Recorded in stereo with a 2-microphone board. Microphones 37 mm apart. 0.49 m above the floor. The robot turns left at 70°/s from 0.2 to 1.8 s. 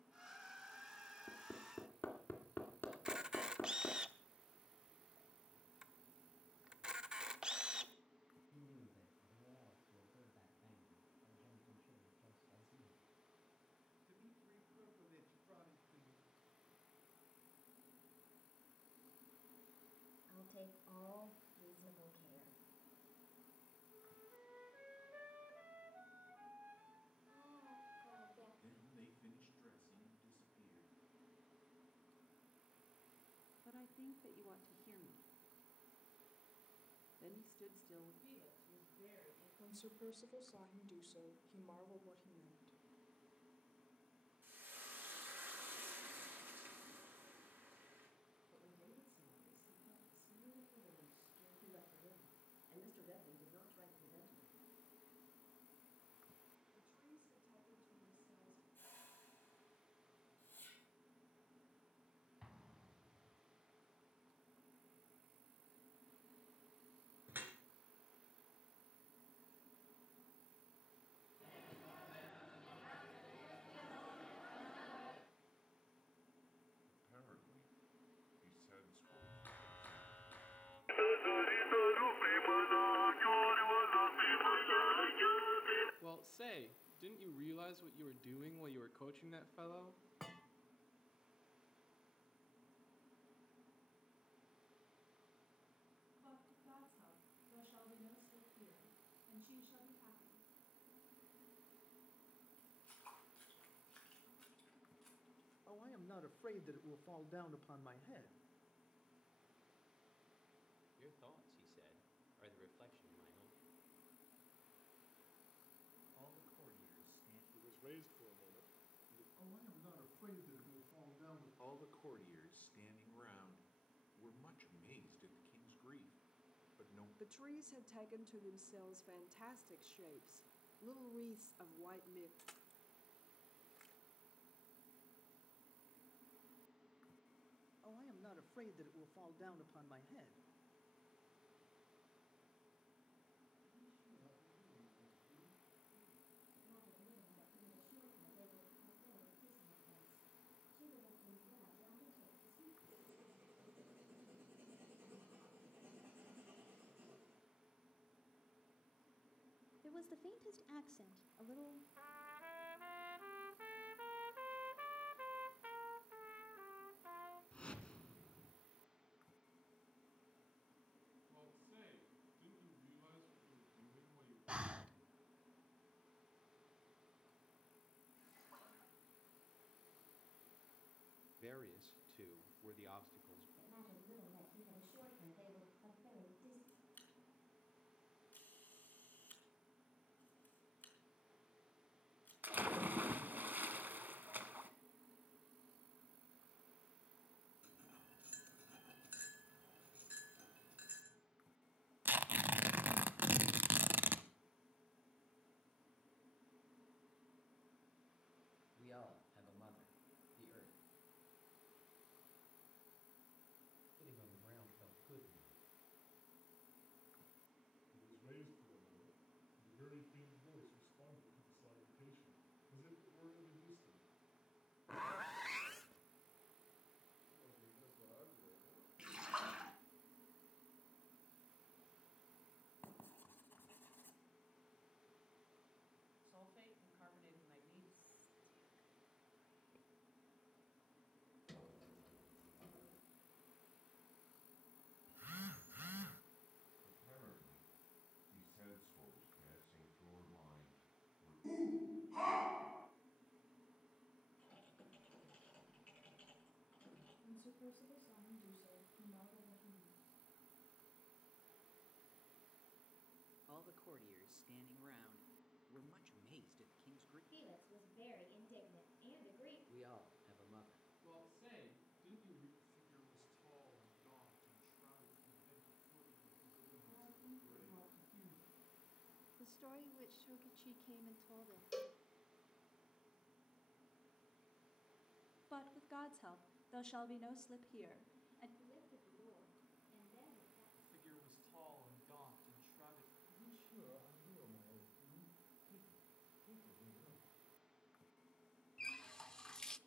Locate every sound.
1.3 s hammering: 65° left (ahead or behind), 2.5 m; by 3.9 s 75° left (ahead or behind), 2.5 m
2.9 s a camera shutter: 25° right (ahead or behind), 0.9 m
8.5 s a man speaking: 5° right (ahead or behind), 2.5 m
14.1 s a man speaking: 80° right, 6.5 m
20.3 s a woman speaking: 65° left (ahead or behind), 1.6 m
23.9 s a flute: 65° right (ahead or behind), 4.5 m
27.3 s a woman speaking: 60° right (ahead or behind), 2.5 m
28.6 s a man speaking: 40° left (ahead or behind), 7.5 m
33.6 s a woman speaking: 30° left (ahead or behind), 0.8 m
38.2 s a woman speaking: 40° left (ahead or behind), 6 m
39.6 s a woman speaking: 5° left (ahead or behind), 1.6 m
44.4 s frying: 70° right (ahead or behind), 6.5 m
48.5 s a woman speaking: 65° right (ahead or behind), 5.5 m
51.6 s a woman speaking: 75° right (ahead or behind), 5.5 m
56.7 s a woman speaking: 35° right (ahead or behind), 4.5 m
58.8 s a whoosh: 65° left (ahead or behind), 6 m
62.4 s an explosion: 10° right (ahead or behind), 1.1 m
67.3 s dripping: 70° right (ahead or behind), 2 m
71.4 s a microwave: 15° left (ahead or behind), 0.9 m
76.9 s a man speaking: 30° left (ahead or behind), 2.5 m
79.0 s a clap: 60° left (ahead or behind), 4 m
80.9 s singing: 35° left (ahead or behind), 0.5 m
86.0 s a man speaking: 15° left (ahead or behind), 0.7 m
90.2 s a thud: 5° left (ahead or behind), 0.7 m
96.2 s a woman speaking: 65° right (ahead or behind), 5 m
102.6 s footsteps: 45° left (ahead or behind), 6.5 m; by 105.6 s centre (ahead or behind), 5 m
105.7 s a man speaking: 45° left (ahead or behind), 1.0 m
111.0 s a man speaking: 5° right (ahead or behind), 1.5 m
116.2 s a man speaking: 65° right (ahead or behind), 2.5 m
117.5 s a man speaking: 15° right (ahead or behind), 1.0 m
119.4 s a man speaking: 15° right (ahead or behind), 4 m
121.6 s a man speaking: 45° left (ahead or behind), 1.5 m
127.2 s a woman speaking: 25° right (ahead or behind), 0.7 m
132.4 s crushing: 5° left (ahead or behind), 1.1 m
137.8 s a man speaking: 10° left (ahead or behind), 0.8 m
143.6 s a man speaking: 50° right (ahead or behind), 3.5 m
146.6 s a woman speaking: 80° right, 6 m
152.9 s writing: 85° right, 8 m
159.8 s a woman speaking: 20° left (ahead or behind), 0.8 m
162.0 s a trumpet: 45° right (ahead or behind), 0.6 m
167.5 s a whoosh: 35° left (ahead or behind), 1.6 m
171.3 s a man speaking: 65° right (ahead or behind), 3.5 m
174.5 s breathing: 35° right (ahead or behind), 0.8 m
178.2 s a splash: 5° left (ahead or behind), 6 m
181.4 s a man speaking: 25° right (ahead or behind), 0.9 m
183.6 s a woman speaking: 70° right (ahead or behind), 4 m
186.7 s a camera shutter: 60° left (ahead or behind), 3 m
192.4 s a splash: 60° right (ahead or behind), 1.2 m
197.6 s cutlery clinking: 55° right (ahead or behind), 3 m
202.1 s tearing paper: 65° right (ahead or behind), 0.5 m
208.8 s a man speaking: 20° left (ahead or behind), 3.5 m
214.0 s a man speaking: 25° right (ahead or behind), 2.5 m
217.9 s a man speaking: 60° left (ahead or behind), 9 m
224.9 s a zipper: 5° left (ahead or behind), 0.7 m
227.3 s a man speaking: 55° left (ahead or behind), 7.5 m
229.0 s a splash: 20° right (ahead or behind), 2 m
232.8 s writing: 70° left (ahead or behind), 1.9 m
236.2 s a woman speaking: 40° right (ahead or behind), 3 m
237.9 s whispering: 55° left (ahead or behind), 1.5 m
241.5 s a sliding door: centre (ahead or behind), 0.9 m
245.1 s a phone buzzing: 80° right, 0.5 m
246.8 s a man speaking: 65° left (ahead or behind), 4 m
251.4 s a shout: 5° right (ahead or behind), 3.5 m
254.4 s typing on a keyboard: 35° left (ahead or behind), 7 m
257.2 s a woman speaking: 45° left (ahead or behind), 6.5 m
263.5 s a man speaking: 25° right (ahead or behind), 0.8 m
267.3 s a woman speaking: 70° left (ahead or behind), 6.5 m
269.7 s a man speaking: 25° right (ahead or behind), 1.4 m
271.0 s a man speaking: 10° right (ahead or behind), 3.5 m
272.6 s a man speaking: 10° left (ahead or behind), 5 m
276.9 s a woman speaking: 45° right (ahead or behind), 5 m
279.4 s a woman speaking: 20° left (ahead or behind), 0.8 m
281.7 s a cowbell: centre (ahead or behind), 1.0 m
285.5 s a woman speaking: 20° left (ahead or behind), 1.0 m
288.6 s a woman speaking: 35° left (ahead or behind), 9.5 m
290.8 s a man speaking: 35° right (ahead or behind), 3 m
293.3 s a man speaking: 45° right (ahead or behind), 2.5 m
298.8 s a running tap: 15° left (ahead or behind), 0.6 m